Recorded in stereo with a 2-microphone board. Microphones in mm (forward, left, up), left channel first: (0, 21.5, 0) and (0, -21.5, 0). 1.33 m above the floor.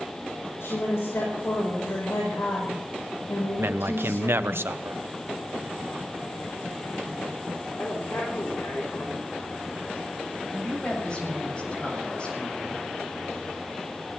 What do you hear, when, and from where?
0.6 s a woman speaking: 75° left (ahead or behind), 5.5 m
3.6 s a man speaking: 65° right (ahead or behind), 0.8 m
7.8 s a woman speaking: 80° left, 4.5 m
10.5 s a woman speaking: 25° left (ahead or behind), 7 m